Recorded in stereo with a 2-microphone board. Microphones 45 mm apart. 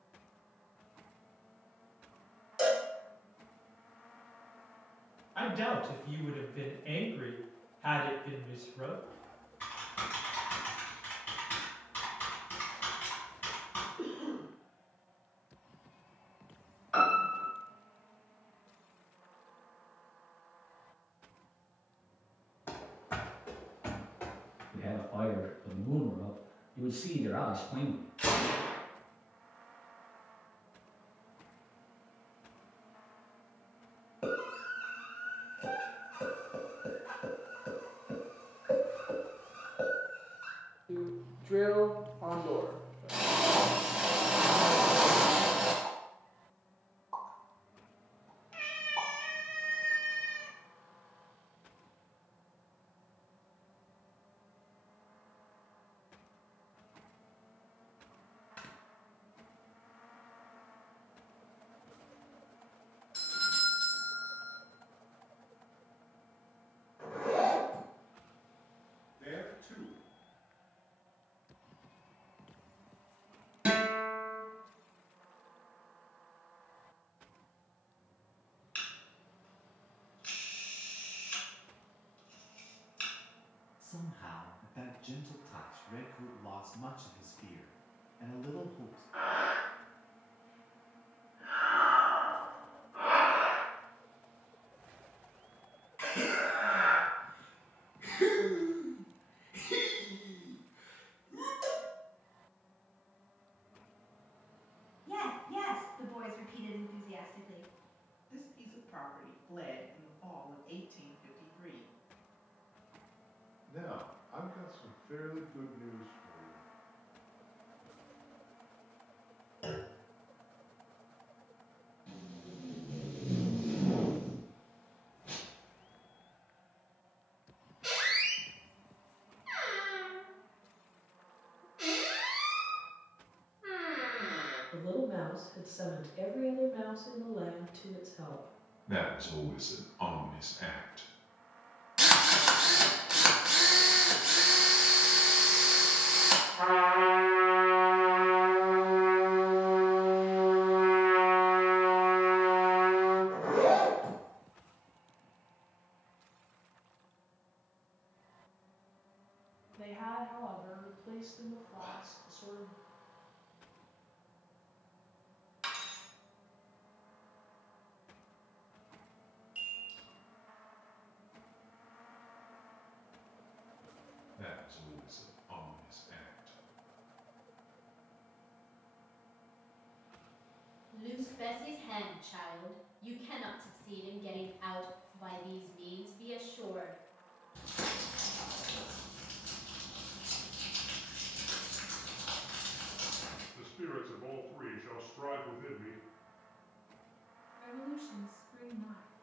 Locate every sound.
2.6 s a cowbell: 20° right (ahead or behind), 1.3 m
5.3 s a woman speaking: 5° left (ahead or behind), 1.0 m
9.0 s typing on a keyboard: 40° left (ahead or behind), 1.9 m
14.0 s a cough: 25° right (ahead or behind), 1.3 m
16.9 s a piano: 15° left (ahead or behind), 1.8 m
22.7 s running footsteps: 60° left (ahead or behind), 0.5 m; by 24.6 s 45° left (ahead or behind), 1.5 m
24.7 s a man speaking: 20° left (ahead or behind), 1.2 m
28.2 s a gunshot: 25° left (ahead or behind), 1.2 m
34.2 s a scream: 25° left (ahead or behind), 1.2 m
40.9 s a drill: 20° right (ahead or behind), 0.5 m
45.8 s a pop: 10° left (ahead or behind), 1.0 m
48.5 s a cat meowing: 30° left (ahead or behind), 0.5 m
58.6 s snoring: 35° left (ahead or behind), 0.5 m
63.1 s a doorbell: 10° left (ahead or behind), 1.4 m
67.0 s a zipper: 20° left (ahead or behind), 1.3 m
69.2 s a man speaking: 45° left (ahead or behind), 1.4 m
73.7 s a guitar: 30° right (ahead or behind), 1.0 m
78.8 s a camera shutter: 30° left (ahead or behind), 1.5 m
83.8 s a man speaking: 30° left (ahead or behind), 1.5 m
89.1 s breathing: 35° right (ahead or behind), 1.7 m
96.0 s a gasp: 55° left (ahead or behind), 1.1 m
101.6 s a cowbell: 5° right (ahead or behind), 0.9 m
105.1 s a woman speaking: 20° left (ahead or behind), 1.7 m
108.3 s a woman speaking: 35° left (ahead or behind), 1.5 m
113.7 s a man speaking: 20° right (ahead or behind), 1.0 m
119.6 s a clunk: 45° left (ahead or behind), 0.6 m
122.1 s tape being pulled: 30° left (ahead or behind), 1.0 m
127.8 s a squeak: 5° right (ahead or behind), 0.7 m
134.7 s a woman speaking: 35° right (ahead or behind), 1.7 m
138.9 s a man speaking: 20° left (ahead or behind), 1.3 m
142.0 s a drill: 15° right (ahead or behind), 0.7 m
146.6 s a trumpet: 35° right (ahead or behind), 1.1 m
153.3 s a zipper: 20° left (ahead or behind), 0.8 m
159.8 s a woman speaking: 15° right (ahead or behind), 1.0 m
161.8 s whispering: 40° right (ahead or behind), 1.3 m
165.6 s cutlery clinking: 15° right (ahead or behind), 0.5 m
169.6 s a chime: 30° right (ahead or behind), 0.7 m
174.4 s a man speaking: 5° left (ahead or behind), 1.7 m
180.9 s a woman speaking: 20° left (ahead or behind), 1.5 m
187.6 s crumpling: 40° left (ahead or behind), 1.7 m
193.5 s a man speaking: 40° right (ahead or behind), 1.6 m
197.6 s a woman speaking: 20° left (ahead or behind), 1.5 m